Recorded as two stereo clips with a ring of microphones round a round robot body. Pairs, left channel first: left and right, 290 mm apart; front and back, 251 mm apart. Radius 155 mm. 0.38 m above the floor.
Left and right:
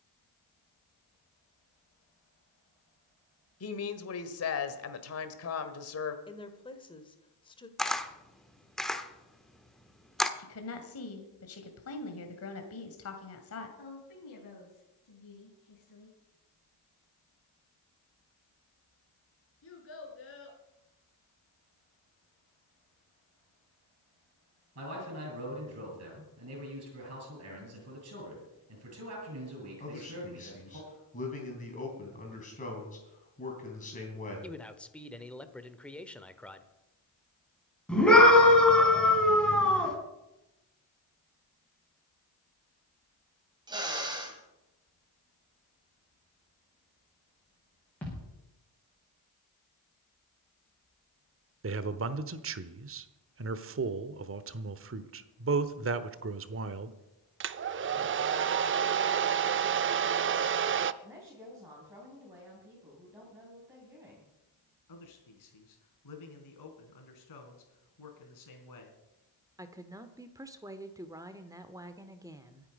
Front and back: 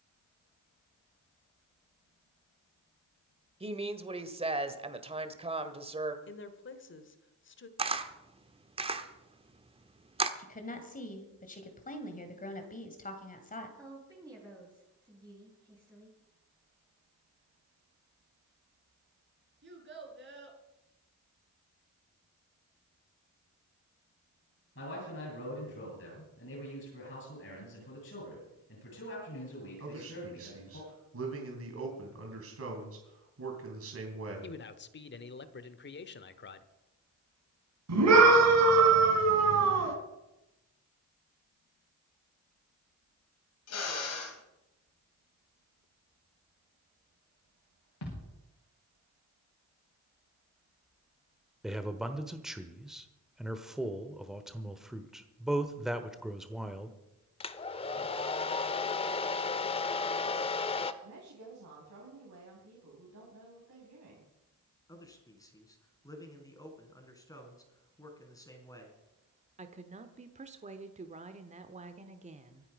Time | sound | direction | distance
3.6 | a woman speaking | 115° left | 1.6 m
6.3 | a woman speaking | 20° left | 1.5 m
7.8 | a camera shutter | 175° left | 1.1 m
10.4 | a woman speaking | 55° left | 2 m
13.8 | a woman speaking | 105° left | 4 m
19.6 | a child speaking | 135° left | 4.5 m
24.8 | a man speaking | 50° right | 9 m
29.8 | a man speaking | 155° left | 3 m
34.4 | a man speaking | 5° left | 1.0 m
37.9 | a scream | 175° left | 4 m
43.7 | a drill | 15° right | 3 m
48.0 | a thud | 5° left | 7 m
51.6 | a man speaking | 90° right | 1.0 m
57.4 | a hair dryer | 60° right | 0.5 m
61.0 | a woman speaking | 170° right | 4 m
64.9 | a man speaking | 75° left | 4 m
69.6 | a woman speaking | 155° right | 1.1 m